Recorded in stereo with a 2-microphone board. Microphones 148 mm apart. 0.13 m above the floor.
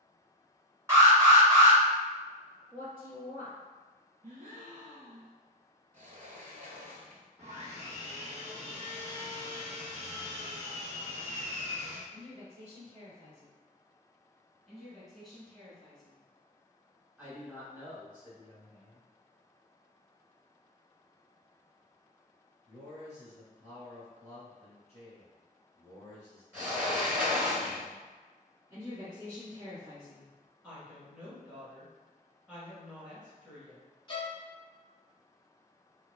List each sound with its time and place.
0.9 s an alarm: 20° right (ahead or behind), 1.4 m
2.7 s a woman speaking: 40° right (ahead or behind), 1.6 m
4.2 s a gasp: 65° right (ahead or behind), 0.6 m
5.9 s a sliding door: 60° right (ahead or behind), 0.5 m
7.4 s sawing: 50° right (ahead or behind), 1.0 m
12.1 s a woman speaking: 45° right (ahead or behind), 2.0 m
14.7 s a woman speaking: centre (ahead or behind), 1.1 m
17.2 s a man speaking: 10° right (ahead or behind), 1.5 m
22.7 s a man speaking: 40° right (ahead or behind), 1.9 m
26.5 s a sliding door: 15° right (ahead or behind), 1.9 m
28.7 s a woman speaking: 15° right (ahead or behind), 1.3 m
30.6 s a woman speaking: 5° right (ahead or behind), 1.9 m
34.1 s a violin: 35° left (ahead or behind), 0.6 m